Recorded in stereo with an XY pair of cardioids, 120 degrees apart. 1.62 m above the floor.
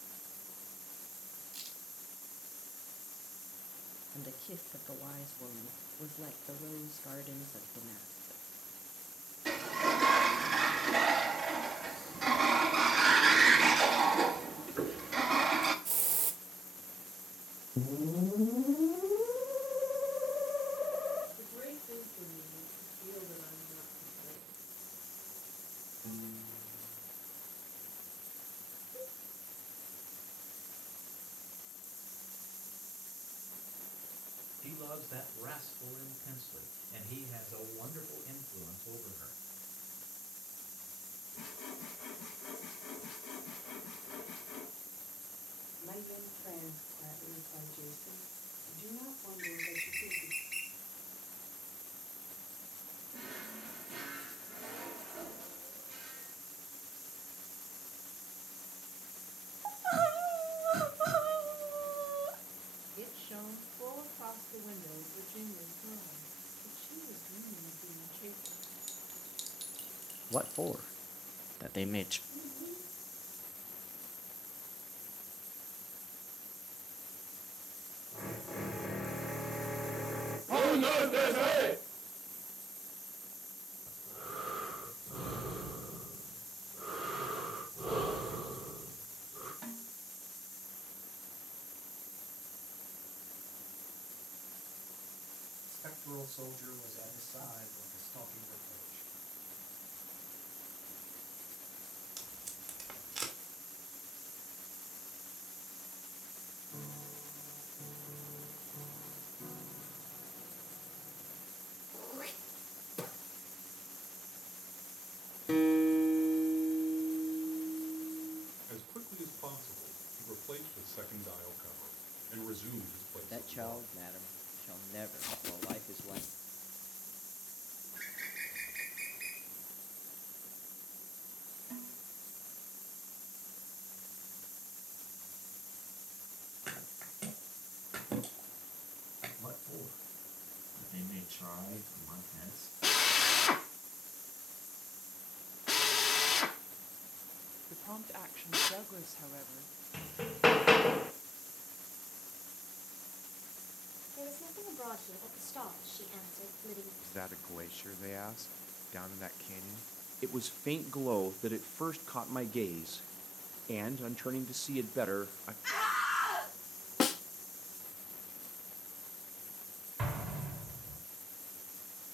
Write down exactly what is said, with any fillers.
And the kiss of the wise woman was like the rose gardens of Damascus. He loves that rascal intensely, and he has a wonderful influence over her. My young friend, quietly replied Jason, do not wonder that you could be. It shone full across the window of Virginia's room, but she was dreaming of being chased. What for? That they made. Ch- Spectral soldier was at his side like a stalking reproach. As quickly as possible, he replaced the second dial cover and resumed his place. That child, madam, shall never know life is like. What for? That they may try for my heads. The prompt action of Douglas, however. There was nothing abroad here but the stars, she answered, flitting. Is that a glacier, they asked, down in that canyon? It was faint glow that at first caught my gaze, and, on turning to see it better, I...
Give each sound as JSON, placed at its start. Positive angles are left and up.
{"t": 1.5, "sound": "a crack", "azimuth_deg": -40, "distance_m": 5.0}
{"t": 4.1, "sound": "a woman speaking", "azimuth_deg": 10, "distance_m": 1.3}
{"t": 9.4, "sound": "a sliding door", "azimuth_deg": -30, "distance_m": 1.1}
{"t": 15.8, "sound": "a hiss", "azimuth_deg": -40, "distance_m": 0.9}
{"t": 17.8, "sound": "a whoosh", "azimuth_deg": 20, "distance_m": 0.8}
{"t": 21.4, "sound": "a woman speaking", "azimuth_deg": 20, "distance_m": 4.0}
{"t": 26.0, "sound": "a piano", "azimuth_deg": -60, "distance_m": 2.0}
{"t": 28.9, "sound": "a cowbell", "azimuth_deg": -30, "distance_m": 8.0}
{"t": 34.6, "sound": "a man speaking", "azimuth_deg": -65, "distance_m": 6.5}
{"t": 41.4, "sound": "sawing", "azimuth_deg": 70, "distance_m": 1.6}
{"t": 45.8, "sound": "a woman speaking", "azimuth_deg": 25, "distance_m": 4.5}
{"t": 49.3, "sound": "a bird", "azimuth_deg": 0, "distance_m": 0.7}
{"t": 53.1, "sound": "a drawer", "azimuth_deg": -35, "distance_m": 2.5}
{"t": 59.6, "sound": "crying", "azimuth_deg": -55, "distance_m": 1.4}
{"t": 63.0, "sound": "a woman speaking", "azimuth_deg": -65, "distance_m": 2.0}
{"t": 68.5, "sound": "a clink", "azimuth_deg": -20, "distance_m": 1.8}
{"t": 70.3, "sound": "a man speaking", "azimuth_deg": 10, "distance_m": 0.7}
{"t": 72.3, "sound": "a child speaking", "azimuth_deg": -50, "distance_m": 4.0}
{"t": 78.1, "sound": "a drill", "azimuth_deg": 5, "distance_m": 4.5}
{"t": 80.5, "sound": "a shout", "azimuth_deg": -40, "distance_m": 0.9}
{"t": 83.9, "sound": "breathing", "azimuth_deg": -25, "distance_m": 7.0}
{"t": 89.6, "sound": "a snare drum", "azimuth_deg": -30, "distance_m": 7.5}
{"t": 95.7, "sound": "a man speaking", "azimuth_deg": -65, "distance_m": 4.5}
{"t": 102.2, "sound": "tape being pulled", "azimuth_deg": -35, "distance_m": 3.0}
{"t": 106.7, "sound": "a piano", "azimuth_deg": 15, "distance_m": 1.2}
{"t": 111.9, "sound": "throat clearing", "azimuth_deg": 10, "distance_m": 1.2}
{"t": 115.5, "sound": "a guitar", "azimuth_deg": 20, "distance_m": 2.5}
{"t": 118.7, "sound": "a man speaking", "azimuth_deg": -45, "distance_m": 2.5}
{"t": 123.3, "sound": "a man speaking", "azimuth_deg": 20, "distance_m": 0.9}
{"t": 125.2, "sound": "tape being pulled", "azimuth_deg": 60, "distance_m": 0.9}
{"t": 127.8, "sound": "a bird", "azimuth_deg": -15, "distance_m": 1.7}
{"t": 131.7, "sound": "a snare drum", "azimuth_deg": -40, "distance_m": 5.5}
{"t": 136.7, "sound": "a thud", "azimuth_deg": -35, "distance_m": 3.5}
{"t": 139.4, "sound": "a man speaking", "azimuth_deg": -20, "distance_m": 7.5}
{"t": 142.8, "sound": "a drill", "azimuth_deg": 35, "distance_m": 1.1}
{"t": 147.7, "sound": "a woman speaking", "azimuth_deg": -10, "distance_m": 1.0}
{"t": 149.9, "sound": "hammering", "azimuth_deg": 10, "distance_m": 1.0}
{"t": 154.2, "sound": "a woman speaking", "azimuth_deg": 15, "distance_m": 2.0}
{"t": 157.0, "sound": "a man speaking", "azimuth_deg": 25, "distance_m": 0.5}
{"t": 160.2, "sound": "a man speaking", "azimuth_deg": -20, "distance_m": 0.6}
{"t": 165.6, "sound": "a scream", "azimuth_deg": 15, "distance_m": 3.0}
{"t": 167.0, "sound": "a snare drum", "azimuth_deg": 40, "distance_m": 0.8}
{"t": 170.0, "sound": "an explosion", "azimuth_deg": -40, "distance_m": 3.5}